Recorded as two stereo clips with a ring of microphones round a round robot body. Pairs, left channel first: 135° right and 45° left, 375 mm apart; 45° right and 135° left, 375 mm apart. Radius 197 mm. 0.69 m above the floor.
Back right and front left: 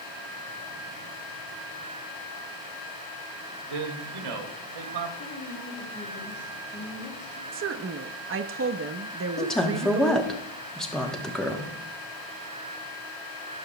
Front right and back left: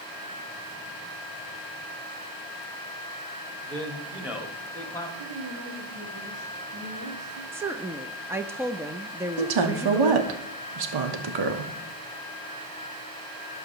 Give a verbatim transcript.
then, you know, take my Certainly. I told them they were... Time for what? Responded the girl.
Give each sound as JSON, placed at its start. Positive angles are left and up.
{"t": 3.6, "sound": "a man speaking", "azimuth_deg": 60, "distance_m": 2.0}
{"t": 5.2, "sound": "a woman speaking", "azimuth_deg": 165, "distance_m": 1.9}
{"t": 7.5, "sound": "a woman speaking", "azimuth_deg": 55, "distance_m": 0.6}
{"t": 9.4, "sound": "a woman speaking", "azimuth_deg": 135, "distance_m": 1.3}